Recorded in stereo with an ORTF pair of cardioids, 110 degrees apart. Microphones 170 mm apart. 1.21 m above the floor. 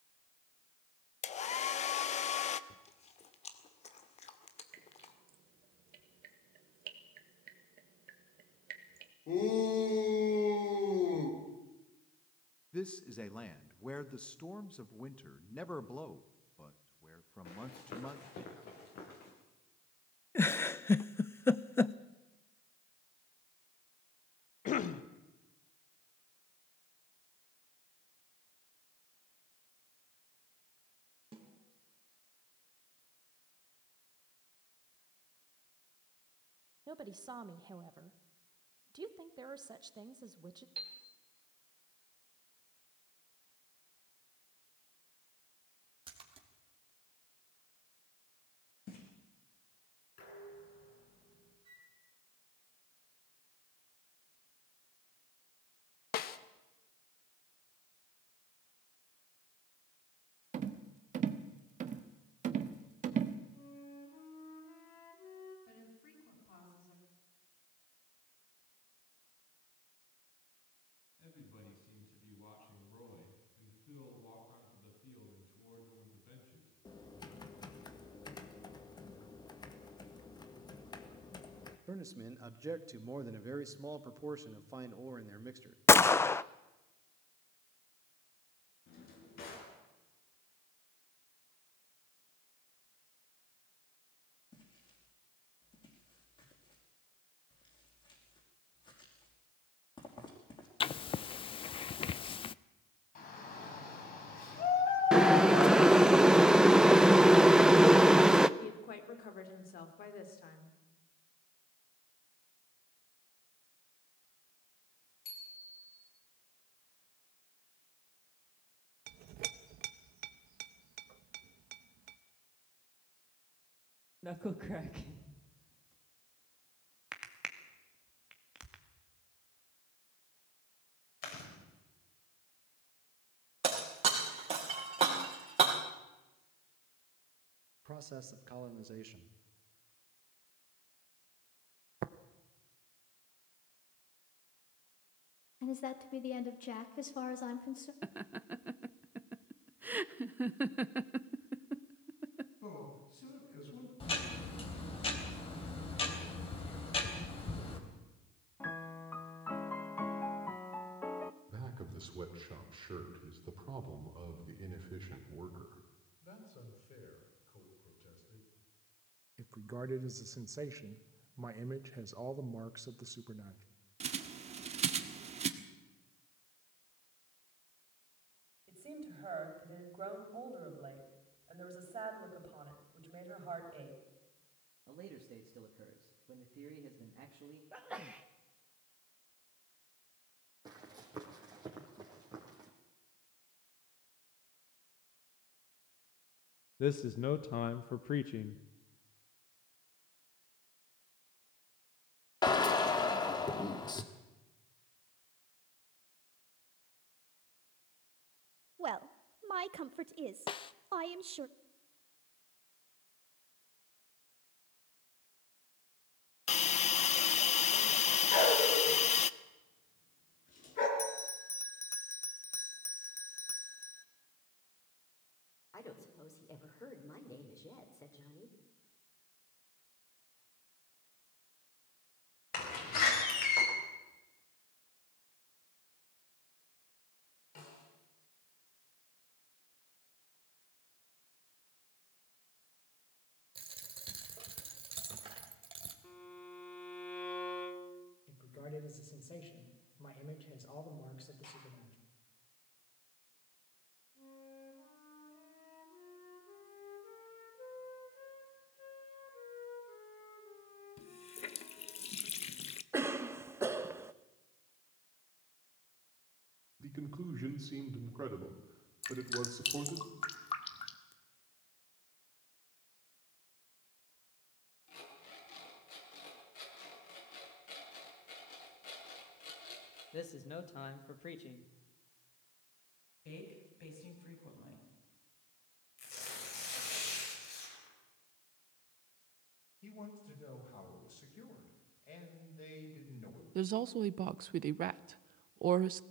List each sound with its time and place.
1.2 s a hair dryer: 40° left, 0.8 m
2.7 s chewing: 40° left, 2 m
4.7 s dripping: 60° right, 2.0 m
9.3 s a shout: 60° left, 4.5 m
12.7 s a man speaking: 5° left, 1.2 m
17.4 s running footsteps: 65° left, 6.5 m
20.4 s a giggle: 15° left, 0.6 m
24.6 s a cough: 50° left, 1.3 m
31.3 s a snare drum: 30° right, 4 m
36.9 s a woman speaking: 25° right, 1.4 m
40.8 s a piano: 30° right, 2.5 m
46.1 s a splash: 30° right, 3 m
48.9 s footsteps: 65° left, 6 m
50.2 s dishes clattering: 60° left, 9.5 m
51.6 s a flute: 30° right, 3.5 m
56.1 s a snare drum: 65° left, 1.2 m
60.5 s a rattle: 50° right, 1.4 m
63.5 s a flute: 60° left, 4 m
65.7 s a woman speaking: 65° left, 10 m
71.2 s a man speaking: 60° left, 9 m
76.8 s typing on a keyboard: 25° left, 1.8 m
81.9 s a man speaking: 20° right, 1.6 m
85.9 s a gunshot: 15° left, 0.5 m
88.9 s a drawer: 65° left, 5 m
94.5 s footsteps: 30° left, 5 m
100.8 s writing: 30° left, 0.5 m
103.2 s a shout: 60° left, 7 m
105.1 s boiling: 5° right, 0.8 m
108.6 s a woman speaking: 60° left, 3 m
115.2 s a bicycle bell: 60° left, 7.5 m
119.1 s a clink: 70° right, 0.9 m
124.2 s a crack: 5° right, 2 m
131.2 s chewing: 60° left, 6.5 m
133.6 s breaking glass: 35° right, 4 m
137.8 s a man speaking: 65° right, 1.8 m
142.0 s tapping: 60° right, 0.7 m
145.6 s a woman speaking: 50° left, 2.5 m
148.0 s laughter: 10° right, 0.8 m
152.6 s a man speaking: 70° left, 9.5 m
154.0 s ticking: 35° left, 3.5 m
158.6 s a piano: 10° left, 1.0 m
161.5 s a man speaking: 30° right, 4 m
166.2 s a man speaking: 45° left, 6.5 m
169.4 s a man speaking: 20° right, 1.3 m
174.0 s a bird: 40° right, 1.6 m
178.7 s a woman speaking: 35° right, 5.5 m
184.9 s a man speaking: 60° right, 2.5 m
187.7 s a sneeze: 5° right, 1.2 m
190.7 s running footsteps: 25° right, 4 m
196.8 s a man speaking: 55° left, 0.8 m
202.4 s a drill: 25° left, 1.7 m
208.8 s a woman speaking: 35° right, 0.6 m
210.5 s a snare drum: 30° left, 0.6 m
216.5 s a hiss: 40° left, 0.6 m
218.3 s a dog barking: 50° left, 4 m
221.0 s a bell: 15° left, 0.8 m
225.7 s a woman speaking: 20° left, 4 m
232.5 s a door slam: 60° left, 6 m
237.6 s a snare drum: 55° left, 8 m
243.6 s a dropped coin: 30° right, 2.5 m
246.0 s a violin: 10° left, 2 m
248.3 s a man speaking: 35° left, 5 m
251.4 s a gunshot: 65° left, 8 m
254.2 s a flute: 45° left, 5 m
261.0 s a running tap: 40° left, 0.7 m
262.9 s a cough: 15° right, 1.2 m
266.8 s a man speaking: 20° right, 3.5 m
269.0 s dripping: 35° left, 1.7 m
274.9 s an alarm clock: 55° left, 6 m
280.1 s a man speaking: 45° left, 2 m
283.2 s a woman speaking: 65° left, 7 m
286.0 s tearing paper: 70° left, 7.5 m
289.8 s a man speaking: 55° left, 6.5 m
293.6 s a woman speaking: 55° right, 0.7 m